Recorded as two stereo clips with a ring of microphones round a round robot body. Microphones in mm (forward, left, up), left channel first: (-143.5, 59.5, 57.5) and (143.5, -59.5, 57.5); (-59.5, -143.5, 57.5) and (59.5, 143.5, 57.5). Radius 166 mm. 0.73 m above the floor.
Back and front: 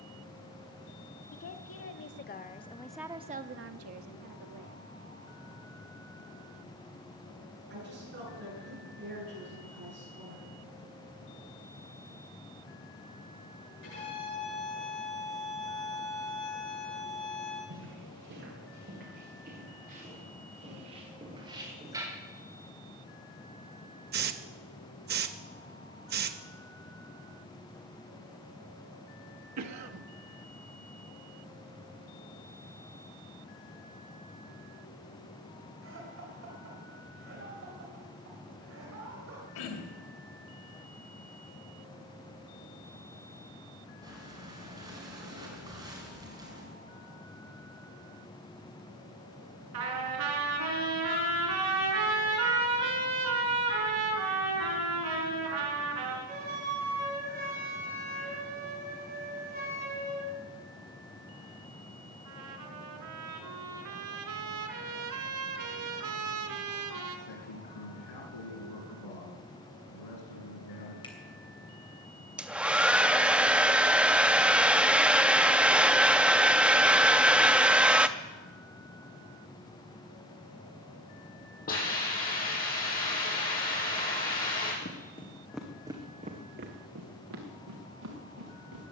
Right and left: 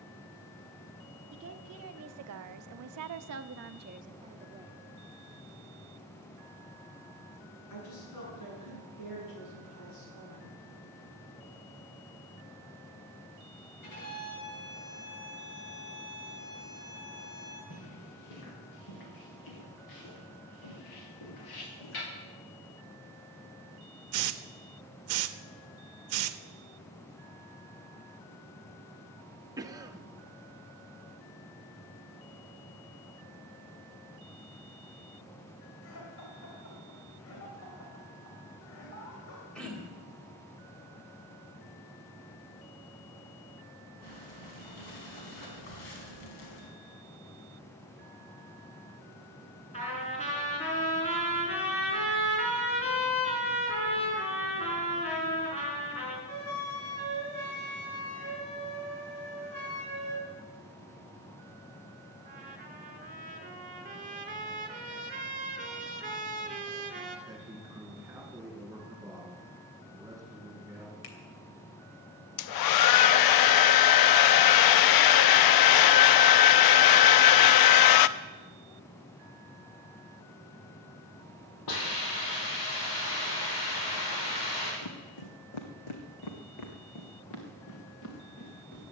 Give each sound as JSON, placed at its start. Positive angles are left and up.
{"t": 1.3, "sound": "a woman speaking", "azimuth_deg": 120, "distance_m": 1.6}
{"t": 7.7, "sound": "a woman speaking", "azimuth_deg": -80, "distance_m": 7.5}
{"t": 13.8, "sound": "a violin", "azimuth_deg": -150, "distance_m": 9.5}
{"t": 17.7, "sound": "footsteps", "azimuth_deg": -75, "distance_m": 5.5}
{"t": 24.1, "sound": "a hiss", "azimuth_deg": 30, "distance_m": 0.6}
{"t": 29.6, "sound": "a cough", "azimuth_deg": -10, "distance_m": 1.2}
{"t": 35.8, "sound": "laughter", "azimuth_deg": -70, "distance_m": 3.5}
{"t": 39.5, "sound": "throat clearing", "azimuth_deg": 160, "distance_m": 3.0}
{"t": 44.0, "sound": "breathing", "azimuth_deg": -100, "distance_m": 4.5}
{"t": 49.7, "sound": "a trumpet", "azimuth_deg": -40, "distance_m": 4.5}
{"t": 56.3, "sound": "a flute", "azimuth_deg": -85, "distance_m": 5.5}
{"t": 62.2, "sound": "a trumpet", "azimuth_deg": 0, "distance_m": 2.5}
{"t": 67.3, "sound": "a man speaking", "azimuth_deg": 150, "distance_m": 7.5}
{"t": 71.0, "sound": "a finger snap", "azimuth_deg": -125, "distance_m": 3.0}
{"t": 72.4, "sound": "a hair dryer", "azimuth_deg": -110, "distance_m": 0.6}
{"t": 81.7, "sound": "a hiss", "azimuth_deg": -140, "distance_m": 6.0}
{"t": 84.8, "sound": "footsteps", "azimuth_deg": -145, "distance_m": 2.0}